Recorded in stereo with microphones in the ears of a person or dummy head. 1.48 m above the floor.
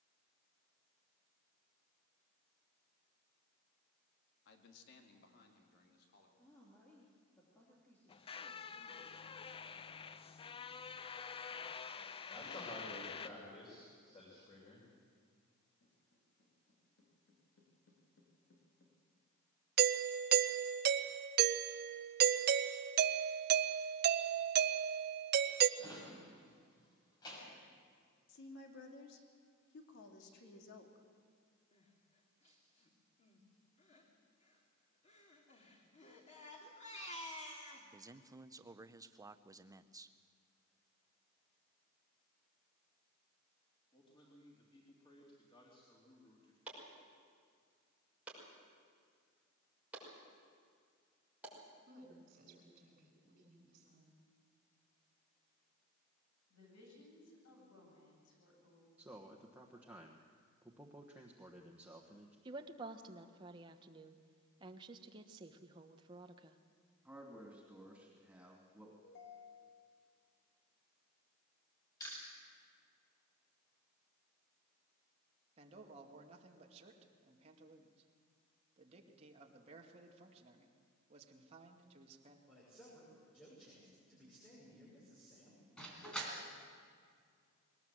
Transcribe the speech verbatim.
I had been standing behind him during this colloquy. Ah, Marie, photography is so satisfying. That's a hard way to practice, said Springer. See, my brothers, you call this tree his oak. His influence over his flock was immense. Ultimately, the people prayed to the goddess Aruru to Good, says Red Jacket, looking at Masada. The visions of romance were over. So, at the proper time, Popopo transported himself in a. He went to Boston that Friday afternoon, anxious to get safely home with Veronica. Hardware store should have what. Sandoval wore nothing but shirt and pantaloons. The dignity of the barefooted functionary was confined to his span. But someone, Joey chanced to be standing near Missus Sam.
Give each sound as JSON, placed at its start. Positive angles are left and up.
{"t": 4.5, "sound": "a man speaking", "side_deg": 70, "distance_m": 2.5}
{"t": 6.4, "sound": "a woman speaking", "side_deg": 10, "distance_m": 3.0}
{"t": 8.1, "sound": "a squeak", "side_deg": 30, "distance_m": 0.6}
{"t": 12.3, "sound": "a man speaking", "side_deg": 40, "distance_m": 5.5}
{"t": 15.8, "sound": "footsteps", "side_deg": 70, "distance_m": 7.0}
{"t": 19.8, "sound": "a doorbell", "side_deg": -45, "distance_m": 0.6}
{"t": 25.8, "sound": "a drawer", "side_deg": 20, "distance_m": 6.0}
{"t": 28.3, "sound": "a woman speaking", "side_deg": 70, "distance_m": 3.0}
{"t": 31.7, "sound": "crying", "side_deg": 40, "distance_m": 3.0}
{"t": 37.9, "sound": "a man speaking", "side_deg": -15, "distance_m": 0.6}
{"t": 43.9, "sound": "a man speaking", "side_deg": 30, "distance_m": 3.5}
{"t": 46.7, "sound": "chopping", "side_deg": -10, "distance_m": 5.5}
{"t": 51.9, "sound": "a woman speaking", "side_deg": -50, "distance_m": 5.5}
{"t": 56.5, "sound": "a woman speaking", "side_deg": 80, "distance_m": 8.5}
{"t": 59.0, "sound": "a man speaking", "side_deg": -5, "distance_m": 1.3}
{"t": 62.5, "sound": "a woman speaking", "side_deg": -30, "distance_m": 1.3}
{"t": 67.0, "sound": "a man speaking", "side_deg": -5, "distance_m": 2.5}
{"t": 69.0, "sound": "a ringtone", "side_deg": 65, "distance_m": 4.0}
{"t": 72.0, "sound": "chewing", "side_deg": 20, "distance_m": 8.5}
{"t": 75.6, "sound": "a man speaking", "side_deg": -40, "distance_m": 2.5}
{"t": 82.5, "sound": "a man speaking", "side_deg": 10, "distance_m": 6.5}
{"t": 85.8, "sound": "a dog barking", "side_deg": 5, "distance_m": 4.0}